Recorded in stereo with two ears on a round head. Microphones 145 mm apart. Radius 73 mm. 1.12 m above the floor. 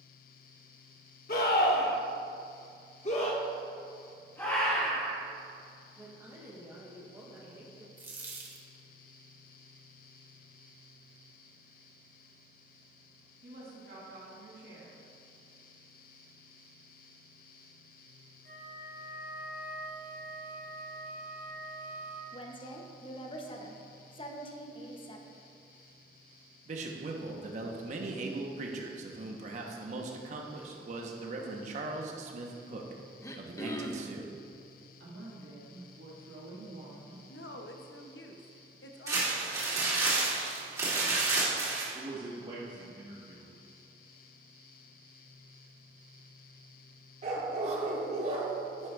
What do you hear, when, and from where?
1.3 s a scream: 60° left (ahead or behind), 1.3 m; by 5.2 s 10° left (ahead or behind), 2 m
6.0 s a woman speaking: 15° right (ahead or behind), 1.1 m
8.0 s a dropped coin: 10° right (ahead or behind), 1.1 m
13.4 s a woman speaking: 65° right (ahead or behind), 2 m
18.4 s a flute: 50° right (ahead or behind), 0.9 m
22.3 s a woman speaking: 35° left (ahead or behind), 0.9 m
26.7 s a man speaking: 50° right (ahead or behind), 1.0 m
33.2 s throat clearing: 20° left (ahead or behind), 0.5 m
35.0 s a woman speaking: 85° right, 2 m
37.3 s a woman speaking: 75° left (ahead or behind), 0.8 m
39.1 s crumpling: 20° right (ahead or behind), 3 m
41.9 s a man speaking: 30° right (ahead or behind), 1.2 m
47.2 s a dog barking: 45° right (ahead or behind), 1.2 m